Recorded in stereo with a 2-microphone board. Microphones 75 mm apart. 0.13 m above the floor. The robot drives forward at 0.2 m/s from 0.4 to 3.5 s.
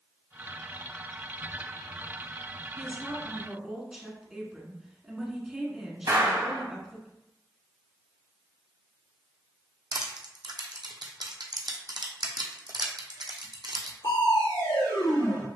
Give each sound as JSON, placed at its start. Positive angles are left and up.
{"t": 2.8, "sound": "a woman speaking", "side_deg": -10, "distance_m": 1.2}
{"t": 6.1, "sound": "a clap", "side_deg": -60, "distance_m": 1.6}
{"t": 9.9, "sound": "crushing", "side_deg": -75, "distance_m": 1.0}
{"t": 14.0, "sound": "crushing", "side_deg": 80, "distance_m": 1.9}